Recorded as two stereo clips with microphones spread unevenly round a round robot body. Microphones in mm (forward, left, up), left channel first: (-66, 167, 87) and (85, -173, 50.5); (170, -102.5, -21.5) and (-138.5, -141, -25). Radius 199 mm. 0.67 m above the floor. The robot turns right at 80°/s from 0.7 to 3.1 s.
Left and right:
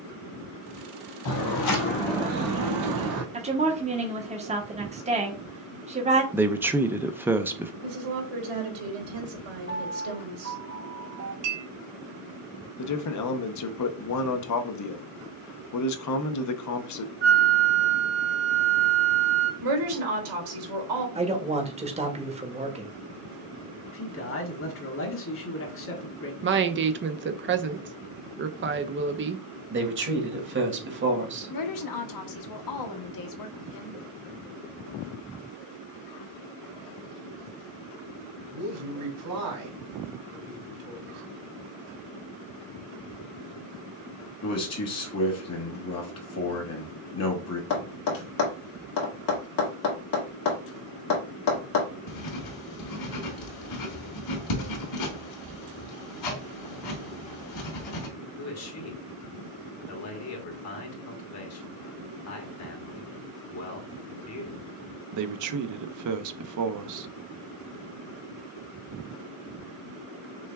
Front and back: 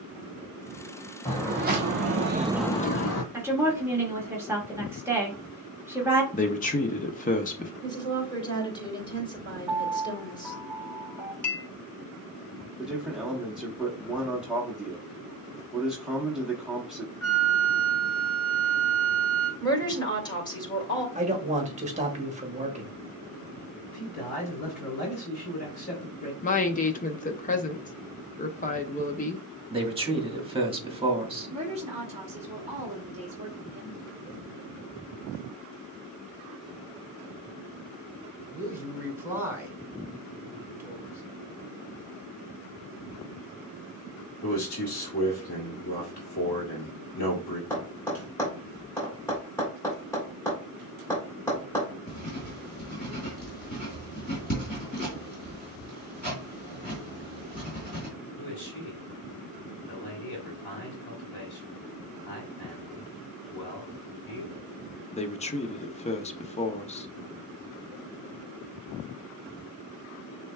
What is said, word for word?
After more communing with herself the next day, she read, They retreated at first. Missus Lockwood's attitude intensified amid stillness. The different elements are put one on top of the other. What is common to the composite? Murders and autopsies were all... I don't want to stop you from working. If he died and left her a legacy, she would accept great... My engagements at present, replied Willoughby. They retreated at first before us. Murders and autopsies were all in the day's work of him. Losing reply. It was too swift and rough to ford, and no bridge. Who is she? The lady of refined cultivation, high family, wealth, beauty. They retreated at first before us.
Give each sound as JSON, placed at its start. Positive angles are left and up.
{"t": 1.2, "sound": "footsteps", "azimuth_deg": 85, "distance_m": 1.1}
{"t": 3.3, "sound": "a woman speaking", "azimuth_deg": -100, "distance_m": 1.2}
{"t": 6.3, "sound": "a man speaking", "azimuth_deg": -5, "distance_m": 0.5}
{"t": 7.8, "sound": "a woman speaking", "azimuth_deg": -70, "distance_m": 3.0}
{"t": 9.7, "sound": "a piano", "azimuth_deg": -95, "distance_m": 1.4}
{"t": 11.4, "sound": "a clink", "azimuth_deg": -80, "distance_m": 3.0}
{"t": 12.8, "sound": "a man speaking", "azimuth_deg": 100, "distance_m": 0.8}
{"t": 17.2, "sound": "a flute", "azimuth_deg": -40, "distance_m": 1.5}
{"t": 19.6, "sound": "a woman speaking", "azimuth_deg": -70, "distance_m": 3.0}
{"t": 21.1, "sound": "a man speaking", "azimuth_deg": -120, "distance_m": 1.2}
{"t": 23.9, "sound": "a man speaking", "azimuth_deg": 55, "distance_m": 1.6}
{"t": 26.4, "sound": "a woman speaking", "azimuth_deg": -40, "distance_m": 0.6}
{"t": 29.7, "sound": "a man speaking", "azimuth_deg": -105, "distance_m": 1.6}
{"t": 31.5, "sound": "a woman speaking", "azimuth_deg": 120, "distance_m": 1.1}
{"t": 38.5, "sound": "a man speaking", "azimuth_deg": -90, "distance_m": 2.5}
{"t": 44.4, "sound": "a man speaking", "azimuth_deg": 75, "distance_m": 1.3}
{"t": 47.7, "sound": "tapping", "azimuth_deg": 90, "distance_m": 1.9}
{"t": 52.1, "sound": "writing", "azimuth_deg": 80, "distance_m": 2.5}
{"t": 58.4, "sound": "a man speaking", "azimuth_deg": 65, "distance_m": 1.5}
{"t": 65.1, "sound": "a man speaking", "azimuth_deg": -60, "distance_m": 0.7}